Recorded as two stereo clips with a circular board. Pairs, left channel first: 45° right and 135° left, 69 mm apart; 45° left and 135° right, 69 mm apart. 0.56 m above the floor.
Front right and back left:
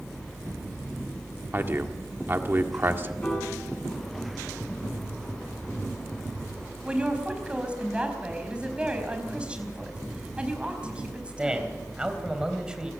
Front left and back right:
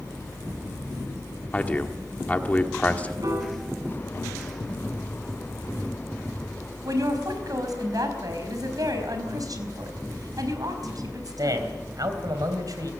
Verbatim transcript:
I do. I believe Christ. When your foot goes in that way, it is a very unchristian foot, and you ought to keep it still. Then, out from among the trees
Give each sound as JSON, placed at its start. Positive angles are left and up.
{"t": 1.5, "sound": "a man speaking", "azimuth_deg": 100, "distance_m": 1.6}
{"t": 3.2, "sound": "a piano", "azimuth_deg": -115, "distance_m": 5.5}
{"t": 6.8, "sound": "a woman speaking", "azimuth_deg": -155, "distance_m": 4.5}
{"t": 11.4, "sound": "a man speaking", "azimuth_deg": -150, "distance_m": 3.0}